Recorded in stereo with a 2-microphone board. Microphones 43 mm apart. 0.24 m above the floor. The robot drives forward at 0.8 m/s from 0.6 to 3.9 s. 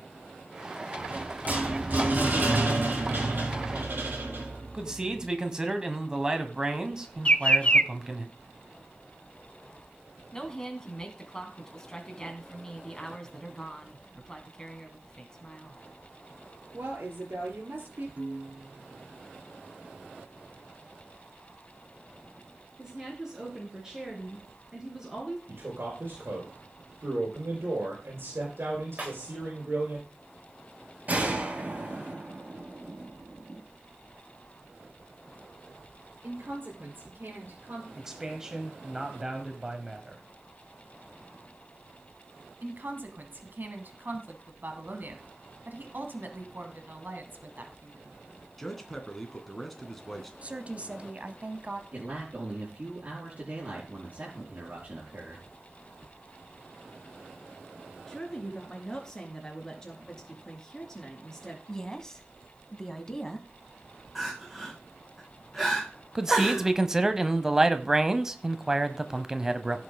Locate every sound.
1.0 s a rattle: 35° right (ahead or behind), 5.5 m; by 5.3 s 55° right (ahead or behind), 3.5 m
4.7 s a man speaking: 20° right (ahead or behind), 2.0 m
7.2 s a bird: 30° left (ahead or behind), 0.6 m
10.3 s a woman speaking: 20° left (ahead or behind), 2.5 m
16.7 s a woman speaking: 60° right (ahead or behind), 4.5 m
18.2 s a piano: 40° right (ahead or behind), 1.7 m
22.8 s a woman speaking: 15° right (ahead or behind), 4 m
25.5 s a man speaking: 65° right (ahead or behind), 5.5 m
29.0 s breaking glass: 45° right (ahead or behind), 8 m
31.1 s a gunshot: 40° right (ahead or behind), 5.5 m
36.2 s a woman speaking: 50° right (ahead or behind), 5 m
38.0 s a man speaking: 15° right (ahead or behind), 1.6 m
42.6 s a woman speaking: 50° right (ahead or behind), 1.9 m
48.6 s a man speaking: centre (ahead or behind), 2 m
50.4 s a woman speaking: 30° right (ahead or behind), 1.3 m
51.9 s a man speaking: 40° right (ahead or behind), 5 m
58.1 s a woman speaking: 15° left (ahead or behind), 4.5 m
61.7 s a woman speaking: 15° left (ahead or behind), 1.7 m
64.2 s crying: 10° right (ahead or behind), 7 m
66.2 s a man speaking: 15° right (ahead or behind), 1.1 m